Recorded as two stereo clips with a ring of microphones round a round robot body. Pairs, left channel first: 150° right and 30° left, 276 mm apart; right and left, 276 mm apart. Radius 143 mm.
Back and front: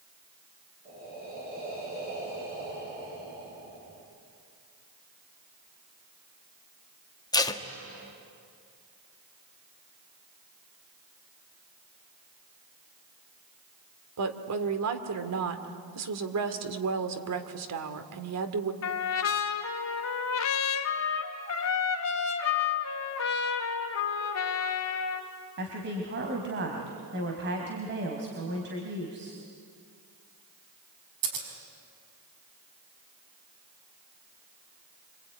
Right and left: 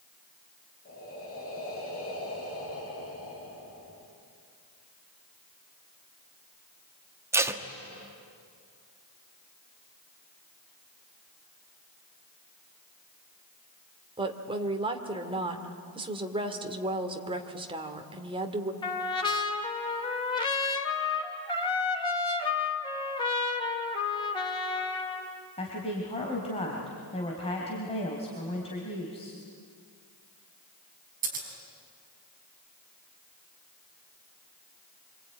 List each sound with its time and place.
0.8 s breathing: 30° right, 8 m
7.3 s tape being pulled: 155° left, 1.2 m
14.2 s a woman speaking: 20° left, 2 m
18.8 s a trumpet: 160° right, 2 m
25.6 s a woman speaking: 20° right, 3.5 m
31.2 s scissors: 30° left, 5 m